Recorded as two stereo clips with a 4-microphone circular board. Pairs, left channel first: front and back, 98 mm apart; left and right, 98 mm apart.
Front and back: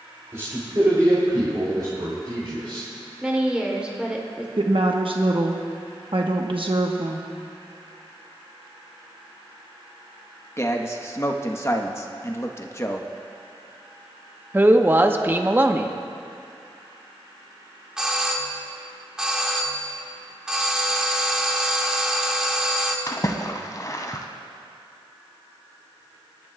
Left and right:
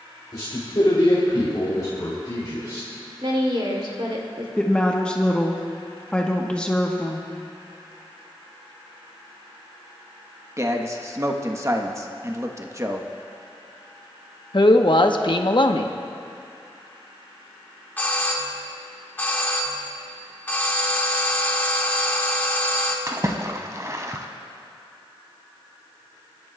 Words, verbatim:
The stupidity of people is prodigious. Many years, but it it It matters little. I don't deserve them. Skaggs smoked in silence and looked at Joe. Who was P. Maloney?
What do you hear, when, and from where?
0.3 s a man speaking: 125° left, 2 m; by 2.9 s 145° left, 4 m
3.2 s a woman speaking: 100° right, 2.5 m
4.6 s a woman speaking: 170° left, 0.9 m
10.6 s a man speaking: 45° right, 0.9 m
14.5 s a man speaking: 115° left, 0.9 m
18.0 s a doorbell: 110° left, 1.1 m
23.1 s a splash: 40° right, 1.0 m